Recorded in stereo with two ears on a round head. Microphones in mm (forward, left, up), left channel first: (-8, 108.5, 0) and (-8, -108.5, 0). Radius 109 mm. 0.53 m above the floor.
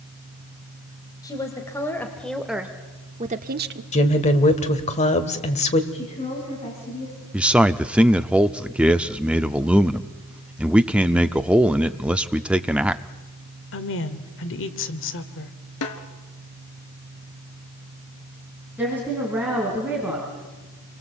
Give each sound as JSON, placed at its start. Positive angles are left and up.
{"t": 1.2, "sound": "a woman speaking", "side_deg": 15, "distance_m": 2.5}
{"t": 3.9, "sound": "a woman speaking", "side_deg": 30, "distance_m": 1.9}
{"t": 5.9, "sound": "a woman speaking", "side_deg": 25, "distance_m": 5.5}
{"t": 7.3, "sound": "a man speaking", "side_deg": -5, "distance_m": 0.7}
{"t": 13.7, "sound": "a woman speaking", "side_deg": 55, "distance_m": 1.4}
{"t": 15.8, "sound": "a snare drum", "side_deg": 65, "distance_m": 2.0}
{"t": 18.8, "sound": "a woman speaking", "side_deg": -10, "distance_m": 5.5}